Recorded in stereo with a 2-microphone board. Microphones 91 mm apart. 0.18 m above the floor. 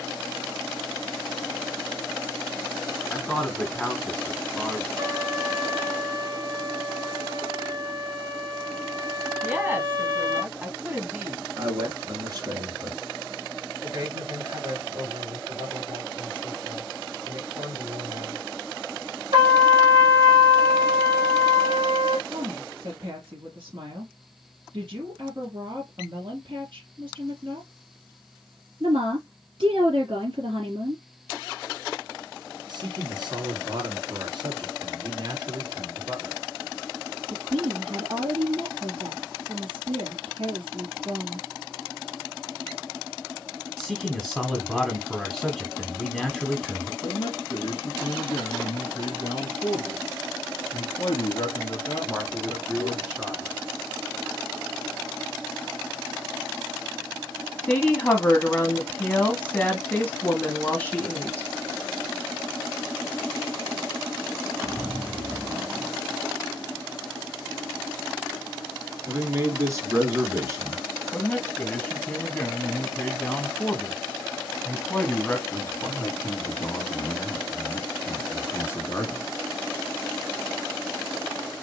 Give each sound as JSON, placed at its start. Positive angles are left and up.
{"t": 3.1, "sound": "a man speaking", "side_deg": 5, "distance_m": 1.2}
{"t": 5.0, "sound": "a trumpet", "side_deg": -55, "distance_m": 1.3}
{"t": 9.4, "sound": "a woman speaking", "side_deg": -20, "distance_m": 1.6}
{"t": 11.6, "sound": "a man speaking", "side_deg": -45, "distance_m": 1.9}
{"t": 13.8, "sound": "a man speaking", "side_deg": -60, "distance_m": 3.5}
{"t": 19.3, "sound": "a trumpet", "side_deg": -65, "distance_m": 1.6}
{"t": 22.3, "sound": "a woman speaking", "side_deg": -55, "distance_m": 2.5}
{"t": 28.8, "sound": "a woman speaking", "side_deg": -65, "distance_m": 3.0}
{"t": 32.7, "sound": "a man speaking", "side_deg": -50, "distance_m": 2.5}
{"t": 37.3, "sound": "a woman speaking", "side_deg": -70, "distance_m": 3.0}
{"t": 43.8, "sound": "a man speaking", "side_deg": 0, "distance_m": 1.1}
{"t": 47.0, "sound": "a man speaking", "side_deg": 45, "distance_m": 1.8}
{"t": 52.0, "sound": "a man speaking", "side_deg": -10, "distance_m": 2.0}
{"t": 57.7, "sound": "a woman speaking", "side_deg": 15, "distance_m": 1.1}
{"t": 64.6, "sound": "a squeak", "side_deg": -20, "distance_m": 0.8}
{"t": 69.1, "sound": "a man speaking", "side_deg": -35, "distance_m": 1.9}
{"t": 71.1, "sound": "a man speaking", "side_deg": 15, "distance_m": 1.0}
{"t": 75.5, "sound": "a man speaking", "side_deg": 25, "distance_m": 1.8}